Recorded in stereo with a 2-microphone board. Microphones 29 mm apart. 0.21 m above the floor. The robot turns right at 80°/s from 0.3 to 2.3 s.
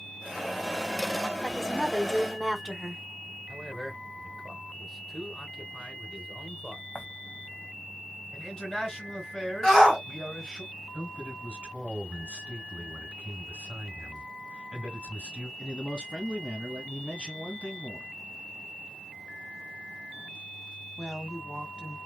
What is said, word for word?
Like his mother drew him after her. However, the cock was too occupied with his own thoughts. In international affairs, oh! we are assured... Note that it was tall and stately when it came beside him, and that its mysterious... And in the most friendly manner, let me mention one thing more. Well, he walked and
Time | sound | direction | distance
1.4 | a woman speaking | 25° right (ahead or behind) | 1.1 m
3.5 | a man speaking | 5° left (ahead or behind) | 1.1 m
7.0 | footsteps | 70° left (ahead or behind) | 1.0 m
8.3 | a man speaking | 10° left (ahead or behind) | 2.5 m
9.6 | a shout | 15° left (ahead or behind) | 2.5 m
10.9 | a man speaking | 45° right (ahead or behind) | 1.4 m
15.6 | a man speaking | 35° left (ahead or behind) | 1.5 m
21.0 | a woman speaking | 25° right (ahead or behind) | 1.2 m